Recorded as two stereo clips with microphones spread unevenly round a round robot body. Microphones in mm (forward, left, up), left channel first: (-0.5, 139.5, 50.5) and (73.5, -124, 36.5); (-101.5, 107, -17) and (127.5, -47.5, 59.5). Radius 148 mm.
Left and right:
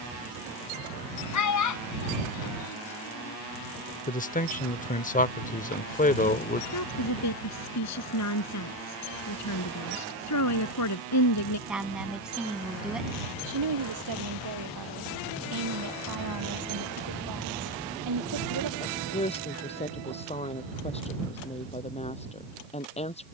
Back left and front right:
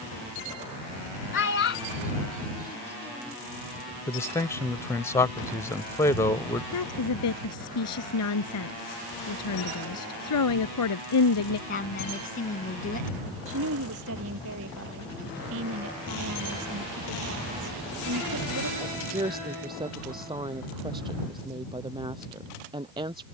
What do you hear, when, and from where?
1.3 s a child speaking: 115° left; by 3.4 s 60° left
4.1 s a man speaking: 120° left
6.7 s a woman speaking: 135° left
11.7 s a woman speaking: 160° right
13.5 s a woman speaking: 80° right
18.8 s a woman speaking: 40° left